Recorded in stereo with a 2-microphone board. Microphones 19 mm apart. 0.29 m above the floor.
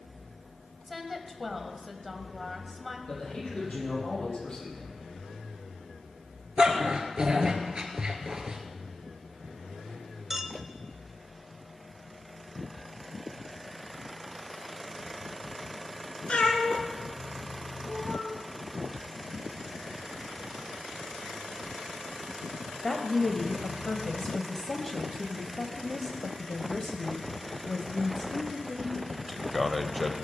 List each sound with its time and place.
0.9 s a woman speaking: 5° right (ahead or behind), 1.4 m
3.1 s a man speaking: 50° left (ahead or behind), 8.5 m
6.6 s a dog barking: 45° right (ahead or behind), 2 m
10.3 s a clink: 15° right (ahead or behind), 0.9 m
16.3 s a cat meowing: 75° left (ahead or behind), 2 m
22.8 s a woman speaking: 25° left (ahead or behind), 1.1 m
29.1 s a man speaking: centre (ahead or behind), 0.9 m